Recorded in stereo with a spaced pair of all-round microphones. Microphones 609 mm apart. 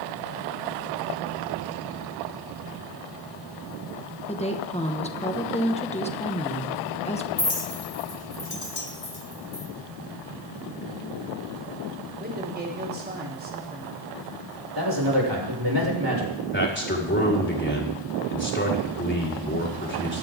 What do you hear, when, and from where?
4.3 s a woman speaking: 10° left (ahead or behind), 1.8 m
7.4 s a clink: 70° left (ahead or behind), 1.8 m
12.2 s a man speaking: 15° right (ahead or behind), 6.5 m
14.8 s a man speaking: 45° right (ahead or behind), 6.5 m
16.5 s a man speaking: 20° left (ahead or behind), 5 m